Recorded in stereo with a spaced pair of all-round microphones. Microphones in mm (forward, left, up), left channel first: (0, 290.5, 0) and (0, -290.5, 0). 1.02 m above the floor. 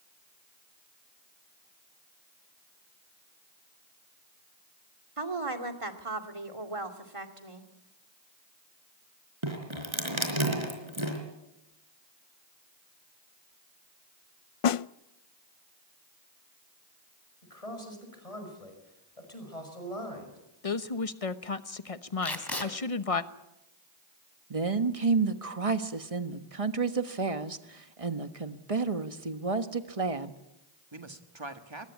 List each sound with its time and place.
5.2 s a woman speaking: 60° right (ahead or behind), 2.5 m
9.4 s dripping: 55° right (ahead or behind), 4 m
14.6 s a snare drum: 65° left (ahead or behind), 0.5 m
17.4 s a man speaking: 85° left, 6 m
20.6 s a woman speaking: 70° left (ahead or behind), 1.2 m
22.2 s tape being pulled: 40° left (ahead or behind), 3 m
24.5 s a woman speaking: 70° right (ahead or behind), 1.4 m
30.9 s a man speaking: 50° right (ahead or behind), 1.8 m